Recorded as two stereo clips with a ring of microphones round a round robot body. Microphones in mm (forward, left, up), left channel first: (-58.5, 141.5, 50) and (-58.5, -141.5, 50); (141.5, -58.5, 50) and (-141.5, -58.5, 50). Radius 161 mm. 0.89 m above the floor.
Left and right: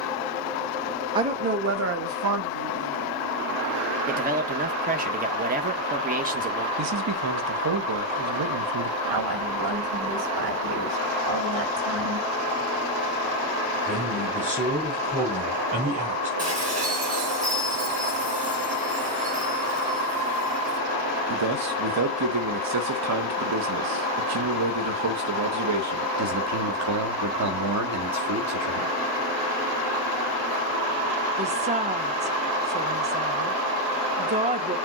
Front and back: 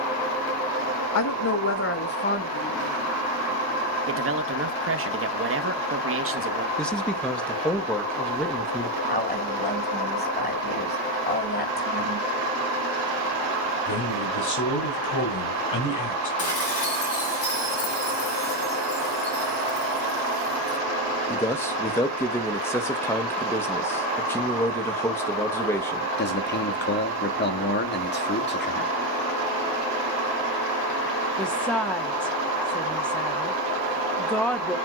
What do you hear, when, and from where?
1.1 s a woman speaking: 15° right, 1.2 m; by 3.1 s 70° right, 2 m
4.1 s a man speaking: 145° right, 1.3 m
6.8 s a man speaking: 85° right, 1.2 m
9.0 s a woman speaking: 55° right, 4 m
13.9 s a man speaking: 20° right, 4 m
16.4 s dishes clattering: 25° right, 4.5 m
21.3 s a man speaking: 80° right, 1.2 m
26.2 s a man speaking: 55° right, 1.7 m
31.4 s a woman speaking: 80° right, 0.9 m